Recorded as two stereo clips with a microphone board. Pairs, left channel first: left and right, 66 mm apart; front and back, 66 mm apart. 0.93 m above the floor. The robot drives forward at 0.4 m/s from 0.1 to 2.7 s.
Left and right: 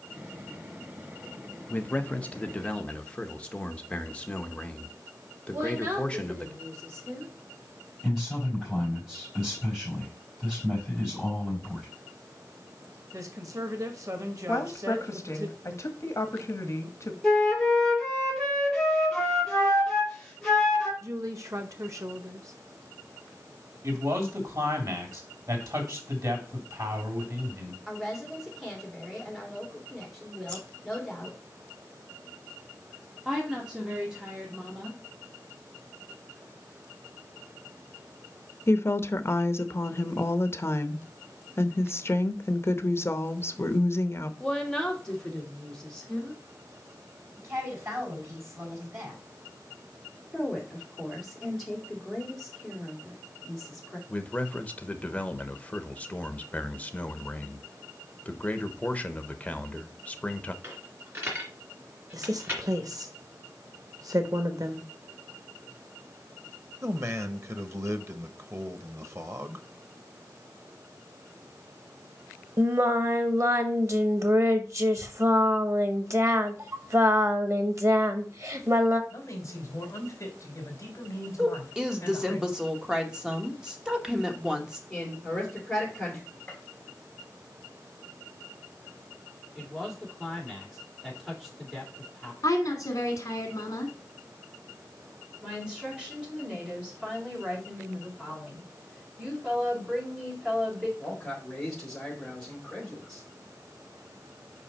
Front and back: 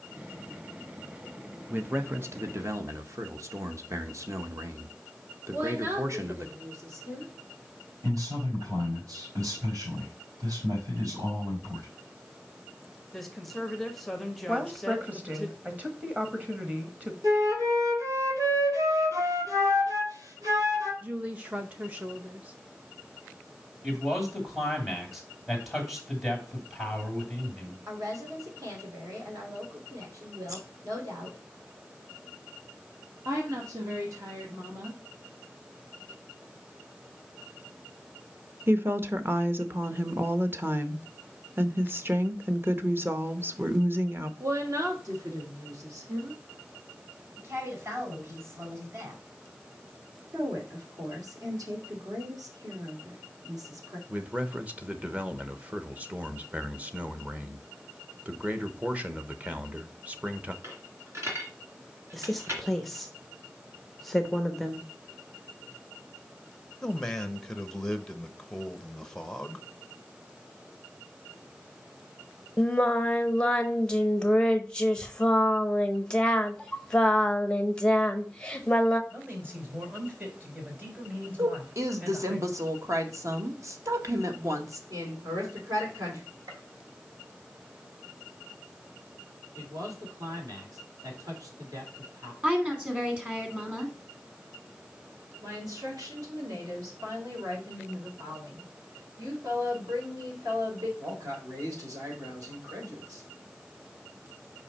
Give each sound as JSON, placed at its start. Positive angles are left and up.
{"t": 1.7, "sound": "a man speaking", "azimuth_deg": 135, "distance_m": 0.5}
{"t": 5.5, "sound": "a woman speaking", "azimuth_deg": -135, "distance_m": 2.5}
{"t": 8.0, "sound": "a man speaking", "azimuth_deg": -175, "distance_m": 4.5}
{"t": 13.1, "sound": "a woman speaking", "azimuth_deg": -90, "distance_m": 1.3}
{"t": 14.5, "sound": "a woman speaking", "azimuth_deg": 120, "distance_m": 1.4}
{"t": 17.2, "sound": "a flute", "azimuth_deg": 175, "distance_m": 2.5}
{"t": 21.0, "sound": "a woman speaking", "azimuth_deg": -115, "distance_m": 0.6}
{"t": 23.8, "sound": "a man speaking", "azimuth_deg": -95, "distance_m": 2.5}
{"t": 27.9, "sound": "a woman speaking", "azimuth_deg": 180, "distance_m": 3.0}
{"t": 30.5, "sound": "scissors", "azimuth_deg": 165, "distance_m": 5.0}
{"t": 33.2, "sound": "a woman speaking", "azimuth_deg": -165, "distance_m": 1.5}
{"t": 38.7, "sound": "a woman speaking", "azimuth_deg": 130, "distance_m": 0.7}
{"t": 44.4, "sound": "a woman speaking", "azimuth_deg": 170, "distance_m": 1.9}
{"t": 47.4, "sound": "a woman speaking", "azimuth_deg": -135, "distance_m": 4.5}
{"t": 50.3, "sound": "a woman speaking", "azimuth_deg": 175, "distance_m": 2.5}
{"t": 54.1, "sound": "a man speaking", "azimuth_deg": 140, "distance_m": 0.8}
{"t": 60.6, "sound": "a dropped coin", "azimuth_deg": -140, "distance_m": 2.5}
{"t": 62.1, "sound": "a woman speaking", "azimuth_deg": -90, "distance_m": 0.8}
{"t": 66.8, "sound": "a man speaking", "azimuth_deg": -80, "distance_m": 0.8}
{"t": 72.6, "sound": "singing", "azimuth_deg": -75, "distance_m": 0.8}
{"t": 79.1, "sound": "a man speaking", "azimuth_deg": 125, "distance_m": 3.0}
{"t": 81.4, "sound": "a woman speaking", "azimuth_deg": -170, "distance_m": 1.2}
{"t": 84.9, "sound": "a man speaking", "azimuth_deg": 175, "distance_m": 4.5}
{"t": 86.5, "sound": "a gunshot", "azimuth_deg": 160, "distance_m": 3.0}
{"t": 89.5, "sound": "a man speaking", "azimuth_deg": 180, "distance_m": 3.0}
{"t": 92.4, "sound": "a woman speaking", "azimuth_deg": 115, "distance_m": 2.5}
{"t": 95.4, "sound": "a woman speaking", "azimuth_deg": -170, "distance_m": 4.0}
{"t": 101.0, "sound": "a man speaking", "azimuth_deg": 170, "distance_m": 3.5}